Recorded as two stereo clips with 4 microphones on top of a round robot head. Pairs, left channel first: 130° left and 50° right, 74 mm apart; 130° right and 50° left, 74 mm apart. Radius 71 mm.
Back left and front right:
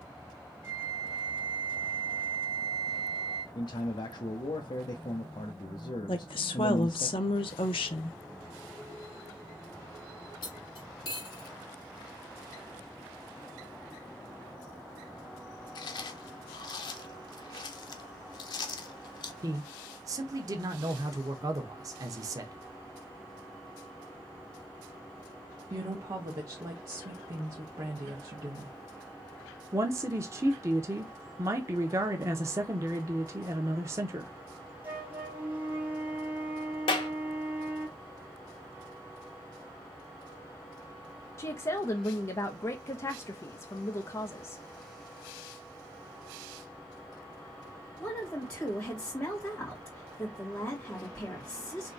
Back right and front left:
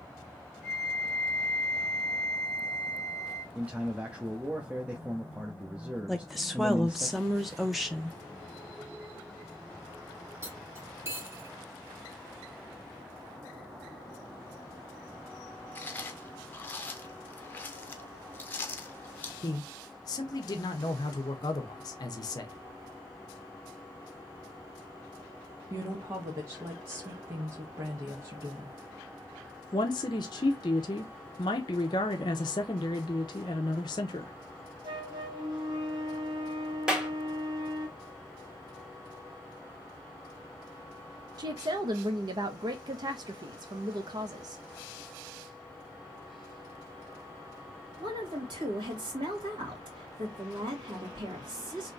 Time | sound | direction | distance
0.6 | a flute | 130° left | 2.0 m
3.5 | a man speaking | 120° left | 0.6 m
6.1 | a woman speaking | 135° left | 0.6 m
10.4 | cutlery clinking | 105° left | 1.7 m
15.8 | chewing | 160° left | 0.6 m
19.4 | a man speaking | 90° right | 0.8 m
25.7 | a woman speaking | 5° right | 1.0 m
29.7 | a woman speaking | 100° right | 0.6 m
34.8 | a flute | 20° left | 1.8 m
36.9 | a clap | 130° left | 1.0 m
41.4 | a woman speaking | 80° left | 0.6 m
48.0 | a woman speaking | 65° left | 2 m